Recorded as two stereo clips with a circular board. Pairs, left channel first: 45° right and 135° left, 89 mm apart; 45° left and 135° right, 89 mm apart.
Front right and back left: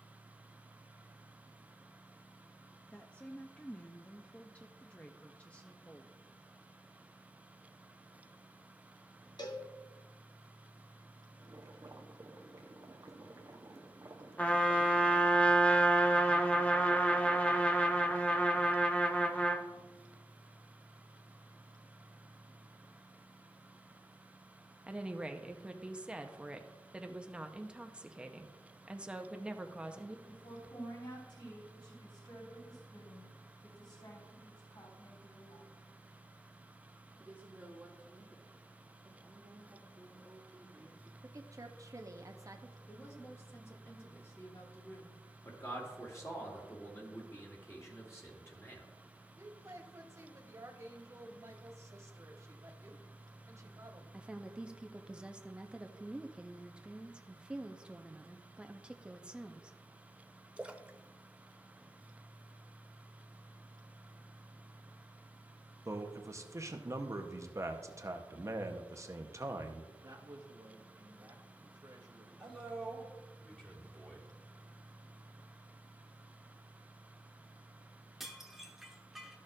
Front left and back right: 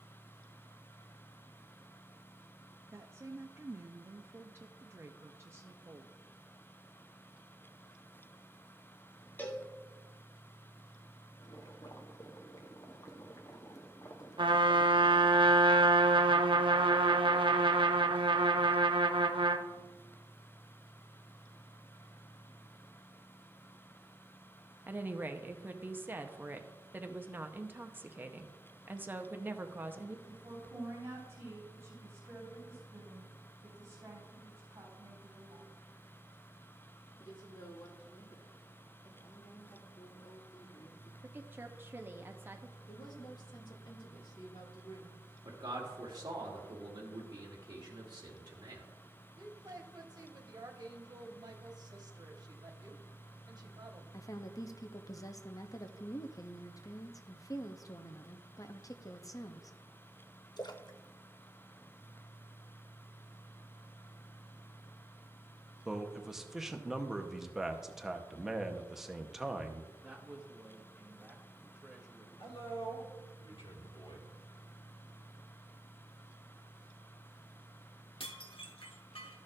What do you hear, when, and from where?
2.9 s a woman speaking: 105° right, 0.5 m
9.4 s a cowbell: 20° right, 1.0 m
11.4 s boiling: 85° left, 0.9 m
14.4 s a trumpet: 120° right, 0.7 m
24.9 s a woman speaking: 165° right, 0.7 m
30.3 s a woman speaking: 75° right, 4 m
37.2 s a woman speaking: 70° left, 2.0 m
41.2 s a woman speaking: 170° left, 0.7 m
42.9 s a woman speaking: 15° left, 2 m
45.5 s a man speaking: 100° right, 2.5 m
49.4 s a woman speaking: 170° right, 1.3 m
54.1 s a woman speaking: 65° left, 0.6 m
60.6 s a splash: 65° left, 0.6 m
65.8 s a man speaking: 145° left, 0.8 m
70.0 s a man speaking: 155° left, 1.0 m
72.4 s a man speaking: 40° left, 3 m
78.2 s dishes clattering: 50° left, 1.0 m